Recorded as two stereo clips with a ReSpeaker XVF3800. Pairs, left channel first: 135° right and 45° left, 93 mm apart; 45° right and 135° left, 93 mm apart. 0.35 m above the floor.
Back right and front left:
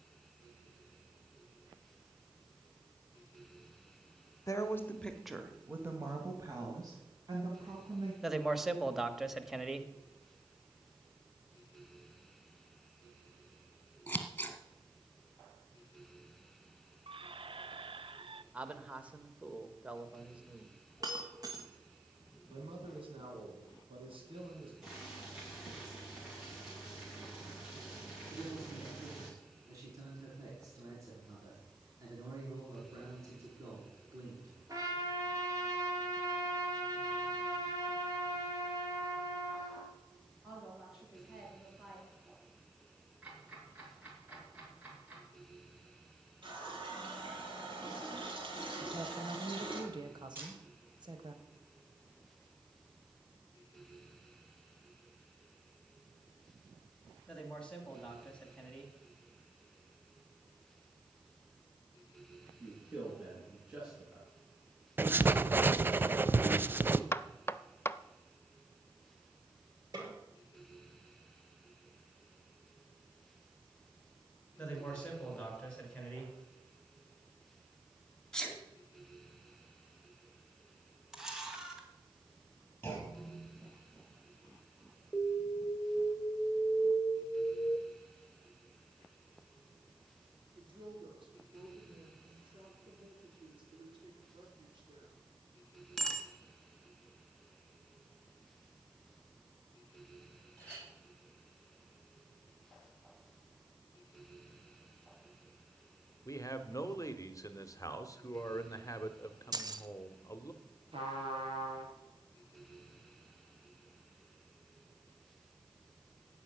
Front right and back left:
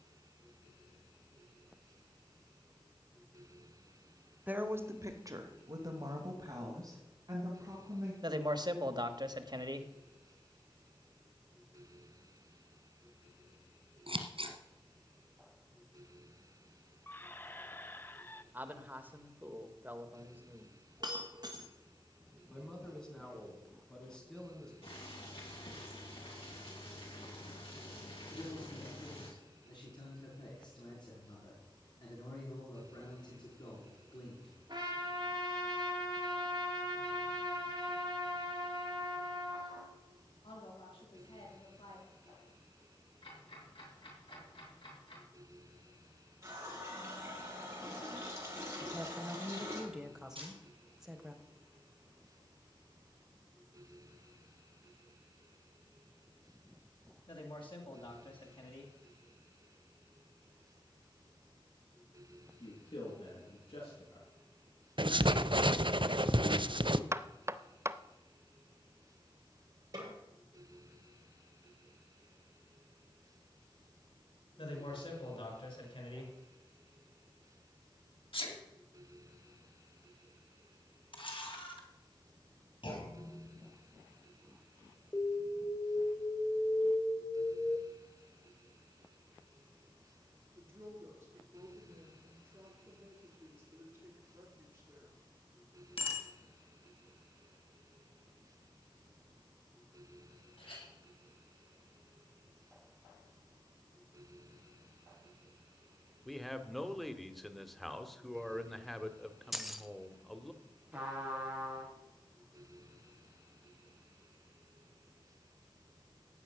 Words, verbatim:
There was the picture with the marble palace and the proclamation. Nothing more simple, Doctor, said Kennedy. Aben Hassan-Fool fell upon his knee. My mother is now old, but is still in this Here was the empress as she turned her face to enter, mother, and an aureole of brown-tinted gold gleamed. Ozolak shook his head and replied, "It has been nothing but you, dear cousin," said Rep. Nothing more simple, Doctor, said Kennedy. You killed that just about. Nothing more simple, Doctor, said Kennedy. We have no ladies in this house who are in the habit of coming home alone.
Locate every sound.
4.5 s a woman speaking: 160° right, 1.5 m; by 8.1 s 80° left, 4.5 m
8.2 s a man speaking: 130° left, 1.3 m
14.1 s scissors: 150° left, 1.8 m
17.1 s a squeak: 25° left, 0.7 m
18.5 s a man speaking: 95° left, 1.3 m
21.0 s breaking glass: 95° left, 3 m
22.5 s a man speaking: 40° left, 4 m
24.8 s boiling: 40° right, 8 m
28.3 s a man speaking: 10° right, 5.5 m
34.7 s a trumpet: 95° left, 4.5 m
40.4 s a woman speaking: 45° right, 7.5 m
43.2 s ticking: 30° right, 6 m
46.4 s a running tap: 75° left, 5.5 m
48.8 s a woman speaking: 55° left, 2.0 m
50.4 s a camera shutter: 115° left, 6.5 m
57.3 s a man speaking: 55° right, 2 m
62.6 s a man speaking: 35° right, 7.5 m
65.0 s writing: 110° left, 0.5 m
67.1 s knocking: 175° left, 0.6 m
69.9 s a snare drum: 95° left, 7 m
74.6 s a man speaking: 60° right, 5.5 m
78.3 s a sneeze: 55° right, 3.5 m
81.1 s a camera shutter: 40° right, 2.5 m
82.8 s a clunk: 65° right, 5.5 m
85.1 s an alarm: 75° right, 2 m
90.5 s a woman speaking: 70° left, 5.5 m
96.0 s a bicycle bell: 50° right, 3 m
100.6 s a clink: 60° right, 8.5 m
106.2 s a man speaking: 130° right, 1.2 m
109.5 s keys jangling: 50° left, 0.9 m
110.9 s a trumpet: 60° left, 4 m